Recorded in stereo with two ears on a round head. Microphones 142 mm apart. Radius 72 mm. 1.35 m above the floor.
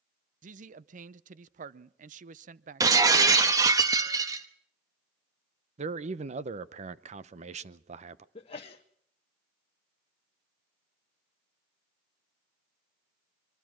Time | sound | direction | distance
0.4 | a man speaking | 50° right (ahead or behind) | 0.6 m
2.8 | breaking glass | 20° right (ahead or behind) | 1.1 m
5.8 | a man speaking | 45° right (ahead or behind) | 0.7 m
8.3 | a sneeze | 35° left (ahead or behind) | 1.0 m